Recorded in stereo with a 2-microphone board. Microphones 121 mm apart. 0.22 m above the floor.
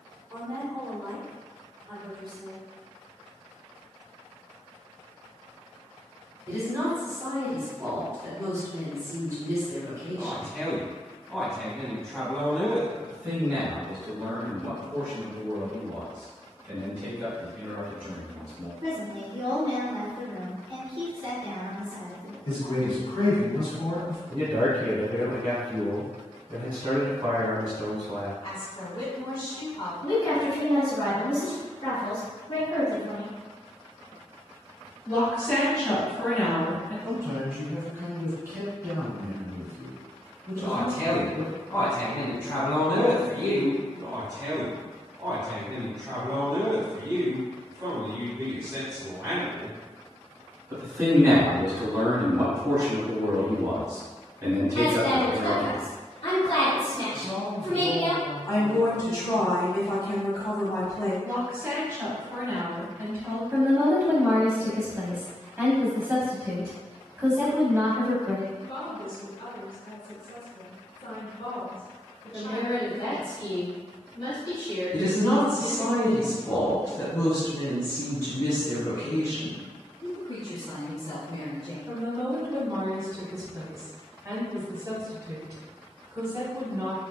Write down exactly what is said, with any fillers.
Are men all alike? I heard you say. It is not society's fault that most men seem to miss their vocation. Oh, I tell you, oh, I tell you, you travel all over it. The thing now was to learn in what portion of the world he was, and then take up the interrupted journey once more. Presently, the old man left the room, and Keith sat down on the side of it. His greatest craving was for in the dark, he had evidently got fuel, and had started a fire on the stone slab. As for Whitmore's shoe pop. A week after Trina's arrival, Missus Raffles rang hurriedly for me. Locke sat shut for an hour, and sometimes you have kind of kept down there with you. Oh, I tell you, oh, I tell you, travel on earth for you. Oh, I tell you, oh, I tell you, travel on earth for you. If only you'd be a sensible animal. But the thing now was to learn in what portion of the world he was, and then take up the journey. I'm glad it's smashed. For maybe now. I'm going to try if I can recover my plate. Locke sat shut for an hour and told. From the moment when Marius took his place and was the substitute, Cosette would not have regretted. Bob was with others had successful signed balls. The merit of that scheme must be shared. It is not society's fault that most men seem to miss their vocation. The creature signed himself, Mary Jane. From the moment when Marius took his place and was the substitute, Cosette would not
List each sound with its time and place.
0.3 s a woman speaking: 30° right (ahead or behind), 1.4 m; by 2.6 s 45° right (ahead or behind), 2.5 m
6.5 s a woman speaking: 25° right (ahead or behind), 1.3 m
10.1 s a man speaking: 5° left (ahead or behind), 1.1 m
13.0 s a man speaking: 20° right (ahead or behind), 1.9 m
18.8 s a woman speaking: 45° right (ahead or behind), 1.8 m
22.4 s a man speaking: 50° left (ahead or behind), 1.9 m
24.3 s a man speaking: 40° right (ahead or behind), 1.4 m
28.4 s a woman speaking: 45° left (ahead or behind), 1.8 m
30.0 s a woman speaking: 45° left (ahead or behind), 1.7 m
35.1 s a woman speaking: 10° left (ahead or behind), 1.3 m
37.0 s a man speaking: 20° right (ahead or behind), 1.2 m
40.6 s a man speaking: 25° left (ahead or behind), 1.5 m
43.9 s a man speaking: 30° right (ahead or behind), 1.2 m
50.7 s a man speaking: 25° right (ahead or behind), 1.5 m
54.8 s a woman speaking: 55° left (ahead or behind), 1.8 m
57.1 s a woman speaking: 5° left (ahead or behind), 1.5 m
58.5 s a woman speaking: 30° left (ahead or behind), 1.1 m
61.2 s a woman speaking: 20° right (ahead or behind), 1.2 m
63.5 s a woman speaking: 15° right (ahead or behind), 1.0 m
68.5 s a woman speaking: 45° left (ahead or behind), 1.7 m
72.3 s a woman speaking: 40° left (ahead or behind), 1.9 m
74.9 s a woman speaking: 30° left (ahead or behind), 1.4 m
80.0 s a woman speaking: 45° left (ahead or behind), 1.7 m
81.9 s a woman speaking: 30° right (ahead or behind), 1.2 m